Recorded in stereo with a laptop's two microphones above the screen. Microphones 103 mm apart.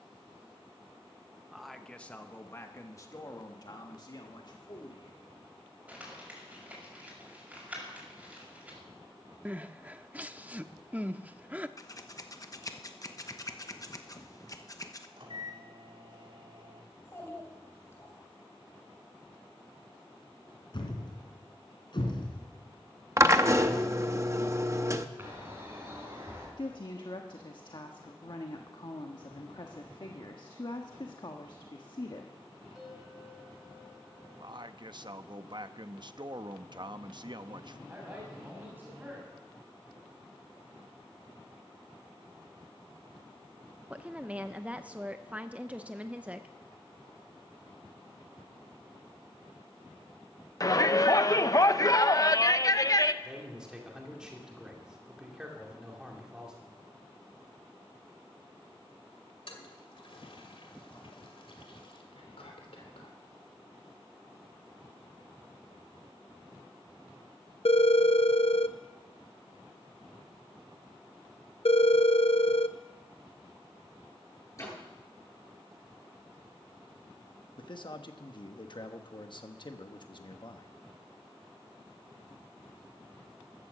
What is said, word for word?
I guess I'll go back in the storeroom, Tom, and see how much food. Mm. Dilty interrupted his task of running up columns of impressive figures to ask his callers to be seated. I guess I'll go back in the storeroom, Tom, and see how much. All right, moments of her. What can a man of that sort find to interest him in Hintock? Hustle! Hustle! Uh, get it, get it, get it! Then we must take a hundred sheep to graze, but be careful that no harm befalls them. With this object in view, they traveled towards some timber which was nearby.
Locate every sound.
1.5 s a man speaking: 5° right (ahead or behind), 0.8 m; by 5.3 s 55° left (ahead or behind), 2.5 m
5.9 s crumpling: 15° right (ahead or behind), 6.5 m
9.4 s crying: 15° right (ahead or behind), 0.5 m
11.8 s scissors: 35° left (ahead or behind), 1.0 m
15.2 s a microwave: 60° right (ahead or behind), 2 m
16.9 s a child speaking: 25° left (ahead or behind), 3 m
20.7 s a thud: 55° left (ahead or behind), 2.5 m
23.2 s a drill: 30° right (ahead or behind), 0.7 m
25.2 s a bird: 25° right (ahead or behind), 3.5 m
26.6 s a woman speaking: 50° left (ahead or behind), 1.2 m
32.8 s a bell: 10° right (ahead or behind), 5 m
34.4 s a man speaking: 50° right (ahead or behind), 0.9 m
37.9 s a man speaking: 20° right (ahead or behind), 6 m
43.9 s a woman speaking: 15° right (ahead or behind), 0.5 m
50.6 s a shout: 35° left (ahead or behind), 0.7 m
53.2 s a man speaking: 10° right (ahead or behind), 2.5 m
59.5 s a toilet flushing: 65° left (ahead or behind), 2.0 m
62.1 s whispering: 80° left, 3 m
67.7 s a phone ringing: 75° left (ahead or behind), 0.6 m
74.6 s a door slam: 30° left (ahead or behind), 9.5 m
77.6 s a man speaking: 50° left (ahead or behind), 1.1 m